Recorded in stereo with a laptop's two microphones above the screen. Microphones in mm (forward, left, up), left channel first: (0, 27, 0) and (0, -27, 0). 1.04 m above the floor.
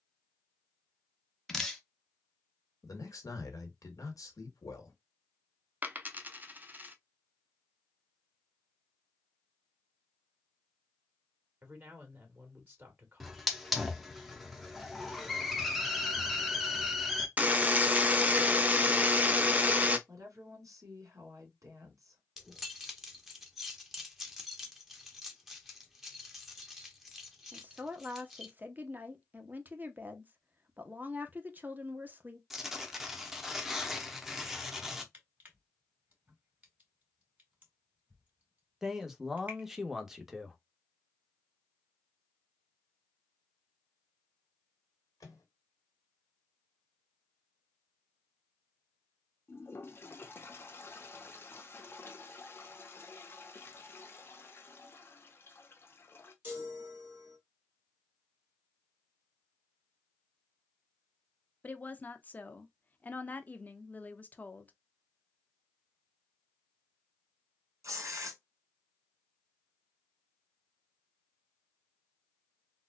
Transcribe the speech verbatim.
The next night I did not sleep well. Every now and then one would stop to caution. Let everyone see how I dance. And so at last they said good night and went to their beds, but long after the children were asleep, Stay as long as she wants you to. But it was not so, and on that evening Lily was told.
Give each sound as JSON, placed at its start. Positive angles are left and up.
{"t": 1.5, "sound": "dripping", "side_deg": 10, "distance_m": 0.5}
{"t": 2.8, "sound": "a man speaking", "side_deg": 80, "distance_m": 1.4}
{"t": 5.8, "sound": "a dropped coin", "side_deg": -30, "distance_m": 0.6}
{"t": 11.6, "sound": "a man speaking", "side_deg": -40, "distance_m": 2.0}
{"t": 13.2, "sound": "a hiss", "side_deg": 0, "distance_m": 0.6}
{"t": 17.4, "sound": "a buzzer", "side_deg": -25, "distance_m": 0.7}
{"t": 20.1, "sound": "a woman speaking", "side_deg": -70, "distance_m": 2.0}
{"t": 22.4, "sound": "keys jangling", "side_deg": -5, "distance_m": 1.0}
{"t": 27.5, "sound": "a woman speaking", "side_deg": -35, "distance_m": 0.7}
{"t": 32.5, "sound": "tearing paper", "side_deg": -5, "distance_m": 0.6}
{"t": 35.1, "sound": "crushing", "side_deg": -30, "distance_m": 2.5}
{"t": 38.8, "sound": "a man speaking", "side_deg": -5, "distance_m": 1.0}
{"t": 45.2, "sound": "a microwave", "side_deg": 85, "distance_m": 1.5}
{"t": 49.5, "sound": "a toilet flushing", "side_deg": 40, "distance_m": 0.7}
{"t": 56.4, "sound": "a chime", "side_deg": -40, "distance_m": 2.0}
{"t": 61.6, "sound": "a woman speaking", "side_deg": 30, "distance_m": 0.7}
{"t": 67.8, "sound": "tearing paper", "side_deg": -65, "distance_m": 1.6}